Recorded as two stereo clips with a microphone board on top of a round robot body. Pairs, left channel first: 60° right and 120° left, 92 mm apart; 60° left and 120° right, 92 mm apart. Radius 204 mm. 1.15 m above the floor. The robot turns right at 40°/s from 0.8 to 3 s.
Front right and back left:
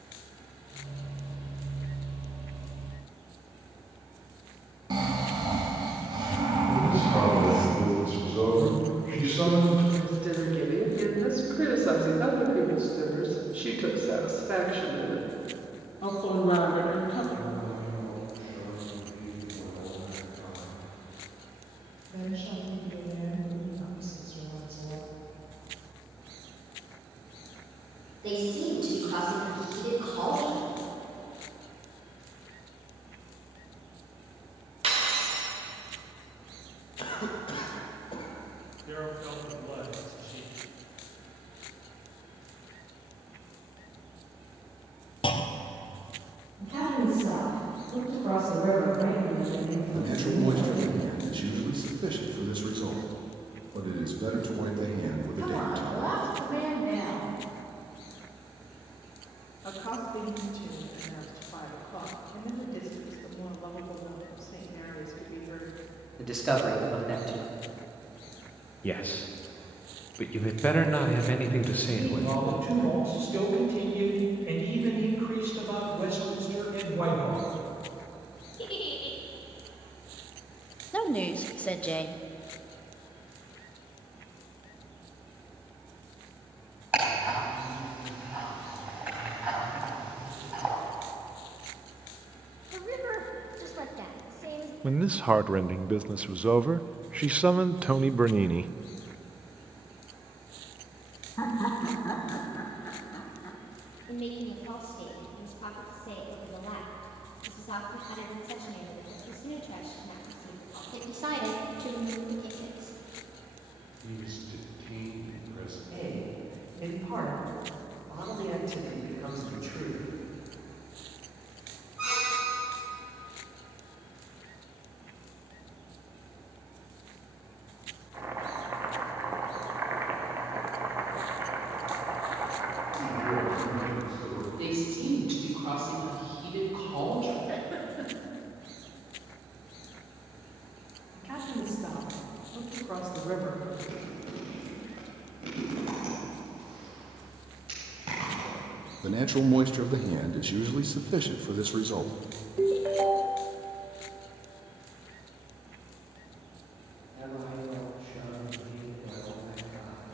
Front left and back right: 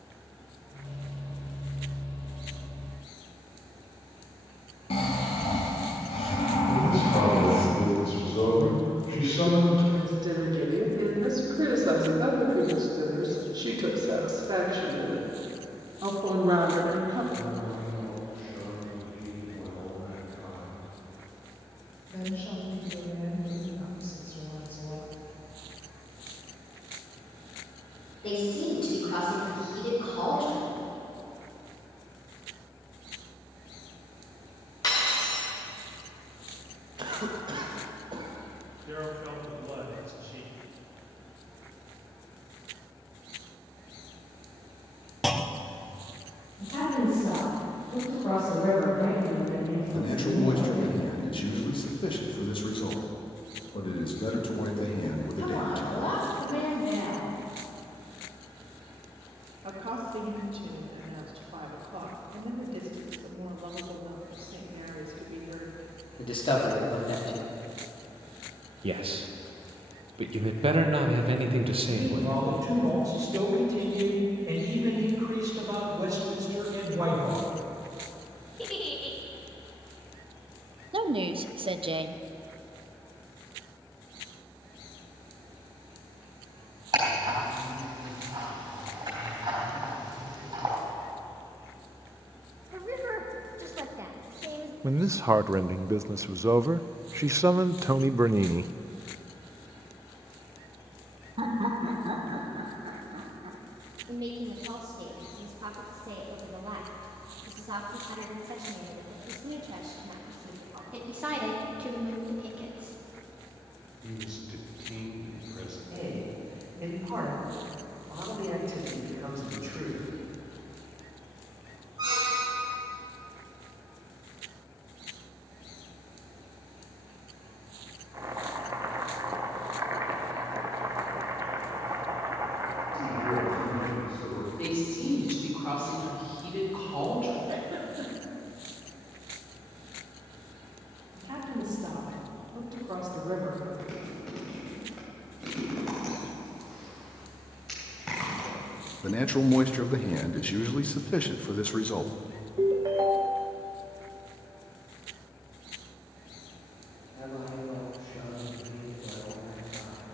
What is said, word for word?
In the progress the business was over, she summoned. Miss Dinnergibby admits criticizing other people's dinners. She took satisfaction in it. Upon louder and tougher Napoleon showing repeated what all mankind. Men shall think you a man who did not listen, Sir Launcelot. They seem to be crossing a heated cauldron. Darrow felt the blood on his cheek. The captain stopped, looked across the river, randomly at an The natural moisture of the hand is usually sufficient for this result, but it is better to wipe the hand with a damp towel. Relax the man down. A cockling tune announced five o'clock, and in the distance the more lovable note of Saint Mary's could be heard. The discovery of Neptune. Yes, but you had better not have anything to say to it. While the tumult still continued and even increased about Westminster and Whitehall. No news, said Jane. The river, just like that, same as... When this heart-rending business was over, she summoned Tony Bernini. In making a false statement, he was taught what to say or what to laugh. This was often uttered in such manner that the person addressed should not be seen at all. It decided to remove the pickets. He was detained in prison. A. In part, bodily activity becomes the truth. They seem to be crossing a heated cauldron. The captain stopped, looked across the river. The natural moisture of the hand is usually sufficient for this result. Ever halo showing repeated by all mankind.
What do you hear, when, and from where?
4.9 s snoring: 75° left, 1.4 m
6.7 s a man speaking: 45° left, 6.5 m
9.9 s a woman speaking: 165° right, 3 m
16.0 s a woman speaking: 80° right, 1.8 m
17.3 s a man speaking: 140° left, 6 m
22.1 s a woman speaking: 130° left, 6.5 m
28.2 s a woman speaking: 85° left, 5 m
34.8 s cutlery clinking: 110° left, 2.5 m
37.0 s a cough: 85° right, 2 m
38.9 s a man speaking: straight behind, 2.5 m
45.2 s a clunk: 30° right, 0.7 m
46.6 s a woman speaking: 100° left, 5.5 m
49.9 s a man speaking: 85° left, 2 m
55.4 s a woman speaking: 50° left, 3.5 m
59.6 s a woman speaking: 115° right, 2.5 m
66.2 s a man speaking: 35° left, 2.5 m
68.8 s a man speaking: 135° right, 1.1 m
71.9 s a man speaking: 175° right, 4.5 m
78.6 s a giggle: 25° right, 0.9 m
80.9 s a woman speaking: 135° right, 0.8 m
86.9 s ticking: 165° right, 4 m
92.7 s a woman speaking: straight behind, 1.4 m
94.8 s a man speaking: 165° right, 0.5 m
101.4 s laughter: 120° right, 1.7 m
104.1 s a woman speaking: 85° right, 1.7 m
110.9 s a woman speaking: 165° left, 2.5 m
114.0 s a man speaking: 155° left, 3 m
115.9 s a man speaking: 175° left, 4 m
122.0 s a squeak: 160° right, 0.6 m
128.1 s boiling: 175° right, 1.2 m
132.9 s a man speaking: 35° left, 3.5 m
134.6 s a woman speaking: 135° left, 5.5 m
137.5 s a giggle: 155° right, 2 m
141.1 s a woman speaking: 160° right, 3.5 m
143.8 s chewing: 145° left, 2.5 m
149.0 s a man speaking: 135° left, 1.0 m
152.6 s a ringtone: 170° right, 0.6 m
157.1 s a man speaking: 110° left, 2.5 m